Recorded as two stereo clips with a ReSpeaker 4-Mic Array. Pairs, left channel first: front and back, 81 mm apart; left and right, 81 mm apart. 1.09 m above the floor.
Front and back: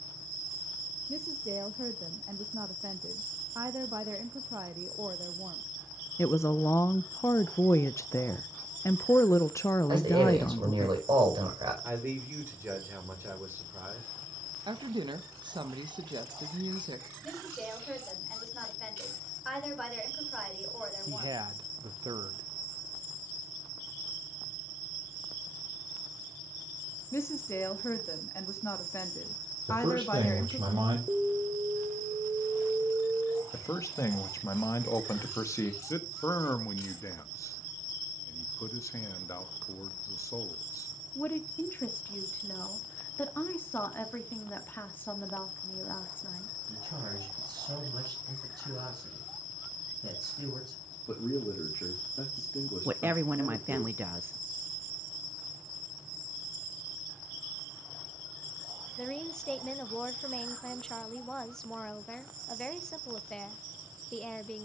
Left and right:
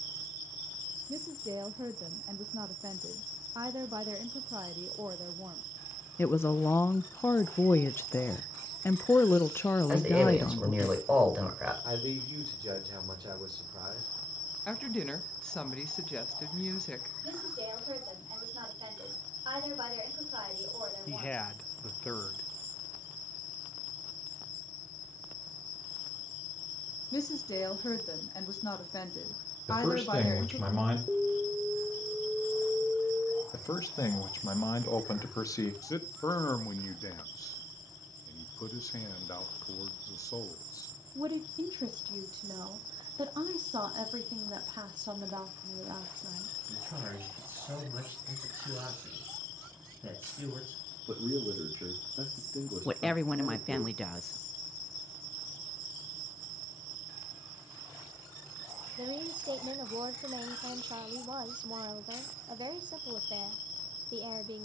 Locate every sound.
1.1 s a woman speaking: 130° right, 0.6 m
6.2 s a woman speaking: 40° left, 0.5 m
9.9 s a man speaking: 165° right, 5.5 m
11.8 s a man speaking: 120° right, 4.5 m
14.7 s a woman speaking: 170° left, 1.0 m
17.2 s a woman speaking: 95° right, 6.5 m
21.1 s a man speaking: 165° left, 0.8 m
27.1 s a woman speaking: 55° left, 2.0 m
29.7 s a man speaking: straight behind, 3 m
31.1 s an alarm: 165° right, 1.0 m
33.5 s a man speaking: 50° left, 1.6 m
35.8 s a man speaking: 50° left, 1.2 m
41.1 s a woman speaking: 65° right, 1.6 m
46.7 s a man speaking: 150° right, 7.5 m
51.1 s a man speaking: 55° right, 2.5 m
52.9 s a woman speaking: 175° left, 0.6 m
59.0 s a woman speaking: 80° right, 0.8 m